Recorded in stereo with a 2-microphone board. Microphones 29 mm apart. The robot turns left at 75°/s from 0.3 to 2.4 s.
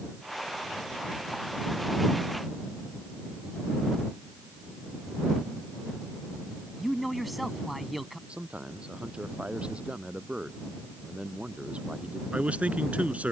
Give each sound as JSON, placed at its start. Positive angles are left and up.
{"t": 6.8, "sound": "a man speaking", "side_deg": -5}
{"t": 8.3, "sound": "a man speaking", "side_deg": -40}
{"t": 12.3, "sound": "a man speaking", "side_deg": -55}